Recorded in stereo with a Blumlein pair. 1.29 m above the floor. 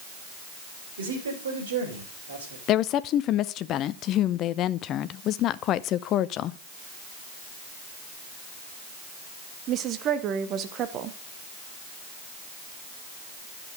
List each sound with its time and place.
1.0 s a man speaking: 60° right, 4.5 m
2.7 s a woman speaking: 35° left, 0.7 m
9.7 s a woman speaking: 30° right, 1.6 m